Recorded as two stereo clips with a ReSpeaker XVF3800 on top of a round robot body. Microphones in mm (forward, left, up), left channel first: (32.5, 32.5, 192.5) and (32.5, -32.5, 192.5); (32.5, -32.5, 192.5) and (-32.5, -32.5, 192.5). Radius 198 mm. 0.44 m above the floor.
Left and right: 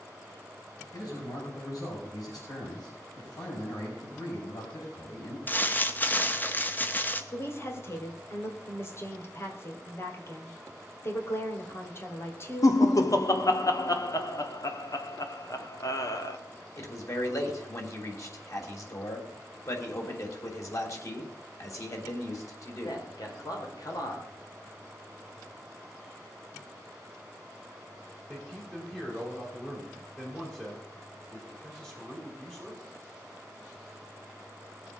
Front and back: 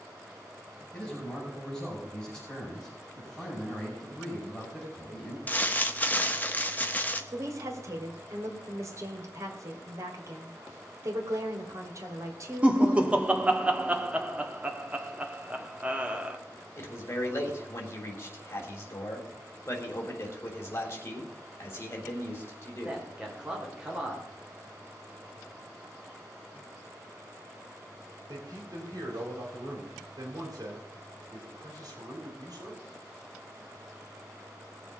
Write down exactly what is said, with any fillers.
It is a remarkable result of these experiments that firemen are able to breathe without difficulty in... Louise hesitated and looked from Miss Jane to Patsy and back again. They were glaring upon each other like two cold... It was very late when he reached Hattie's door, but he opened it with his latchkey, as he had been used to do. Then, get clobbered, come on. They keep them here to open up the room. Then one said, is the precious room useless?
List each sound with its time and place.
0.9 s a man speaking: 80° left, 5.5 m
5.5 s crumpling: 45° left, 1.3 m
7.3 s a woman speaking: 140° left, 2.5 m
12.6 s laughter: 110° left, 1.6 m
16.8 s a man speaking: 50° left, 3 m
22.8 s a man speaking: 100° left, 3 m
28.3 s a man speaking: 160° left, 4 m